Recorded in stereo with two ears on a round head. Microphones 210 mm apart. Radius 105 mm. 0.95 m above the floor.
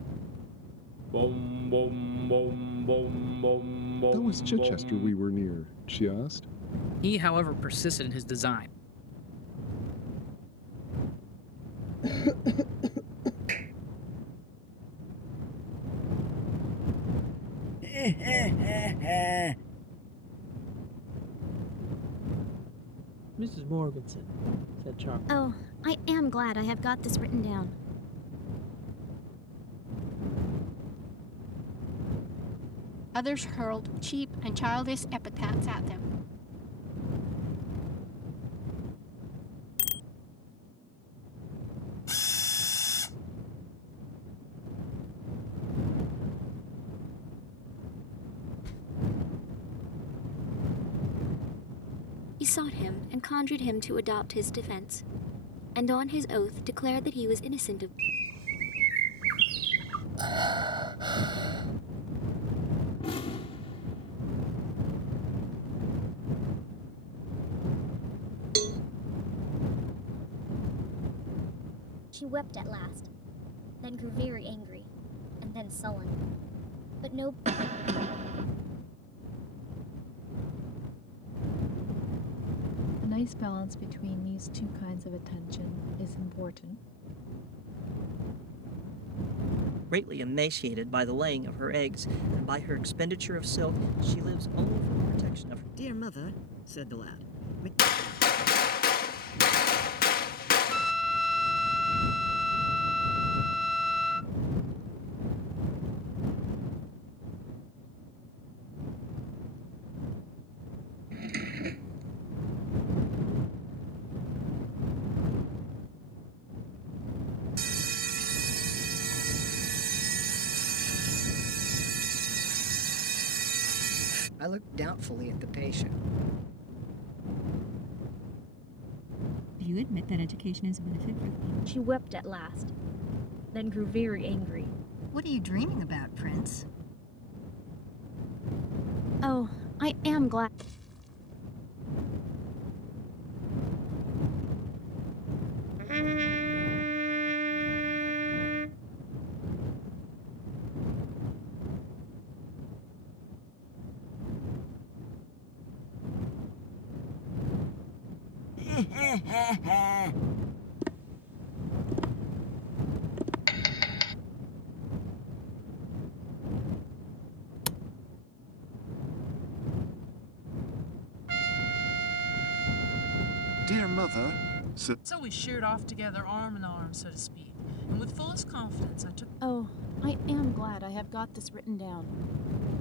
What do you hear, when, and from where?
1.1 s singing: 50° right (ahead or behind)
4.1 s a man speaking: 30° left (ahead or behind)
7.0 s a man speaking: 45° left (ahead or behind)
12.0 s a cough: 20° left (ahead or behind)
13.5 s a clap: 35° right (ahead or behind)
17.8 s laughter: 10° left (ahead or behind)
23.4 s a woman speaking: 25° right (ahead or behind)
25.3 s a woman speaking: 50° left (ahead or behind)
33.1 s a woman speaking: centre (ahead or behind)
39.8 s a bicycle bell: 45° left (ahead or behind)
42.1 s a drill: 15° left (ahead or behind)
48.6 s a whoosh: 50° left (ahead or behind)
52.4 s a woman speaking: 50° left (ahead or behind)
58.0 s a bird: 70° right (ahead or behind)
60.2 s breathing: 20° right (ahead or behind)
63.0 s an explosion: 25° left (ahead or behind)
68.5 s a cowbell: 40° right (ahead or behind)
72.1 s a woman speaking: 20° right (ahead or behind)
77.5 s a cough: 30° right (ahead or behind)
83.0 s a woman speaking: 40° left (ahead or behind)
89.9 s a man speaking: 45° right (ahead or behind)
95.8 s a man speaking: 35° left (ahead or behind)
97.8 s a gunshot: 40° left (ahead or behind)
100.7 s a trumpet: centre (ahead or behind)
111.1 s a drawer: 45° right (ahead or behind)
117.6 s an alarm: 45° right (ahead or behind)
124.4 s a man speaking: 45° right (ahead or behind)
129.6 s a woman speaking: 30° right (ahead or behind)
131.7 s a woman speaking: 5° right (ahead or behind)
135.1 s a woman speaking: 65° left (ahead or behind)
139.2 s a woman speaking: centre (ahead or behind)
140.6 s a pop: centre (ahead or behind)
145.8 s a trumpet: 35° right (ahead or behind)
158.6 s laughter: 60° left (ahead or behind)
160.8 s tapping: 10° right (ahead or behind)
163.5 s tapping: 20° left (ahead or behind)
167.7 s a camera shutter: centre (ahead or behind)
171.3 s a trumpet: 55° right (ahead or behind)
173.7 s a man speaking: 70° right (ahead or behind)
175.1 s a woman speaking: 70° left (ahead or behind)
179.4 s a woman speaking: 20° left (ahead or behind)